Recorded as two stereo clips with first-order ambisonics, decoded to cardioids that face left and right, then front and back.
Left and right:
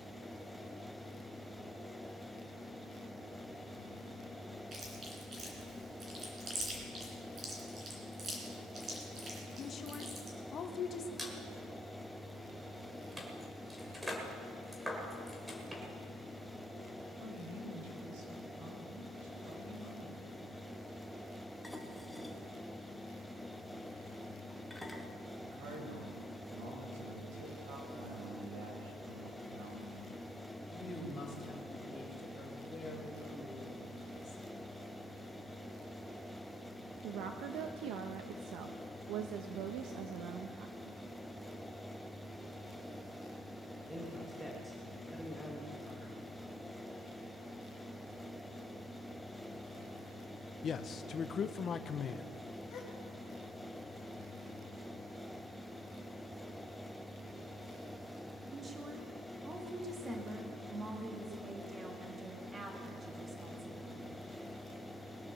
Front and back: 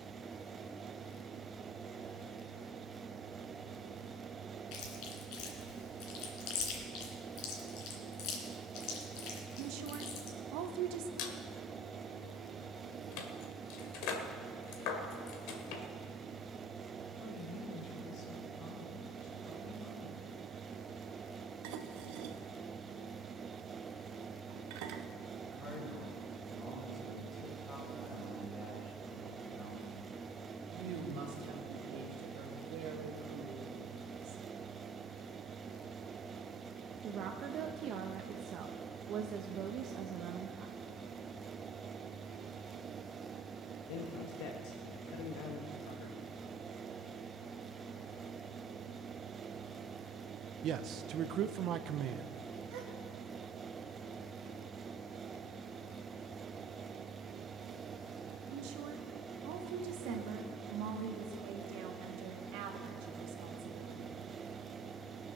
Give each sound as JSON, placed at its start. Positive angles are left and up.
{"t": 4.7, "sound": "chewing", "azimuth_deg": -25, "distance_m": 3.0}
{"t": 9.6, "sound": "a woman speaking", "azimuth_deg": 155, "distance_m": 1.0}
{"t": 11.2, "sound": "a squeak", "azimuth_deg": -5, "distance_m": 1.8}
{"t": 17.2, "sound": "a woman speaking", "azimuth_deg": -55, "distance_m": 4.5}
{"t": 21.6, "sound": "dishes clattering", "azimuth_deg": 180, "distance_m": 0.9}
{"t": 25.4, "sound": "a man speaking", "azimuth_deg": -80, "distance_m": 5.0}
{"t": 30.7, "sound": "a woman speaking", "azimuth_deg": 170, "distance_m": 2.5}
{"t": 37.0, "sound": "a woman speaking", "azimuth_deg": -130, "distance_m": 0.7}
{"t": 43.9, "sound": "a man speaking", "azimuth_deg": -5, "distance_m": 1.2}
{"t": 50.6, "sound": "a man speaking", "azimuth_deg": 145, "distance_m": 0.5}
{"t": 52.7, "sound": "a gasp", "azimuth_deg": 145, "distance_m": 2.5}
{"t": 58.5, "sound": "a woman speaking", "azimuth_deg": -165, "distance_m": 1.6}